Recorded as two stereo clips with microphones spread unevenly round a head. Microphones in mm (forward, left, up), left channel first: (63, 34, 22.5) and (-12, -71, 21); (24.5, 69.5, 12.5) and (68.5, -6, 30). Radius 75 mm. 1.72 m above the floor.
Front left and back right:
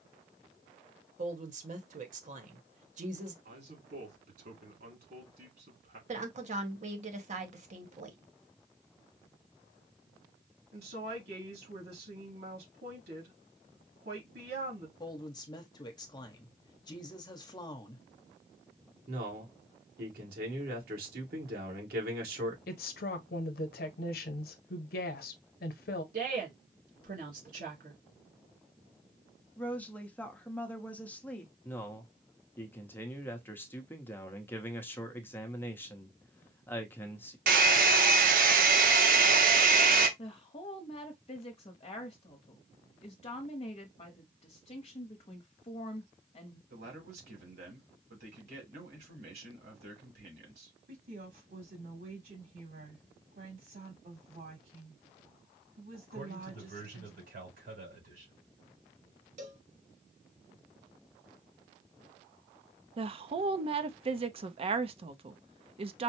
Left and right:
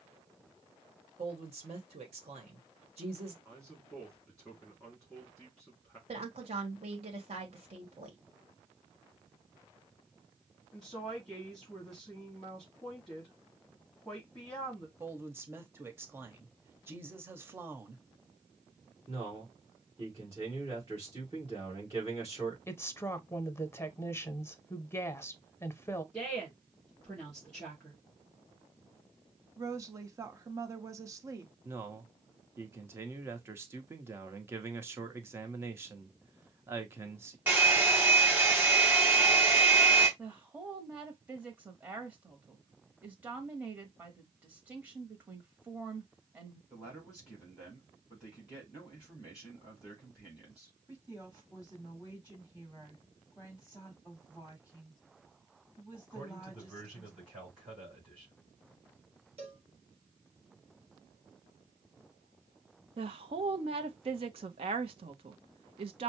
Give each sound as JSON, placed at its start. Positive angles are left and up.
{"t": 1.2, "sound": "a woman speaking", "azimuth_deg": -100, "distance_m": 1.2}
{"t": 3.5, "sound": "a man speaking", "azimuth_deg": -155, "distance_m": 2.5}
{"t": 6.1, "sound": "a woman speaking", "azimuth_deg": -95, "distance_m": 1.3}
{"t": 10.7, "sound": "a woman speaking", "azimuth_deg": -150, "distance_m": 2.5}
{"t": 15.0, "sound": "a woman speaking", "azimuth_deg": -5, "distance_m": 1.0}
{"t": 19.1, "sound": "a man speaking", "azimuth_deg": -125, "distance_m": 1.6}
{"t": 22.7, "sound": "a woman speaking", "azimuth_deg": 60, "distance_m": 0.8}
{"t": 26.1, "sound": "a woman speaking", "azimuth_deg": -150, "distance_m": 3.0}
{"t": 29.6, "sound": "a woman speaking", "azimuth_deg": -25, "distance_m": 0.8}
{"t": 31.6, "sound": "a man speaking", "azimuth_deg": -15, "distance_m": 0.8}
{"t": 37.5, "sound": "a hair dryer", "azimuth_deg": -130, "distance_m": 0.7}
{"t": 40.2, "sound": "a woman speaking", "azimuth_deg": 5, "distance_m": 0.9}
{"t": 46.7, "sound": "a man speaking", "azimuth_deg": -145, "distance_m": 3.0}
{"t": 50.9, "sound": "a woman speaking", "azimuth_deg": -135, "distance_m": 4.0}
{"t": 56.1, "sound": "a man speaking", "azimuth_deg": -140, "distance_m": 4.0}
{"t": 59.4, "sound": "a cowbell", "azimuth_deg": -100, "distance_m": 1.1}
{"t": 63.0, "sound": "a woman speaking", "azimuth_deg": -80, "distance_m": 0.6}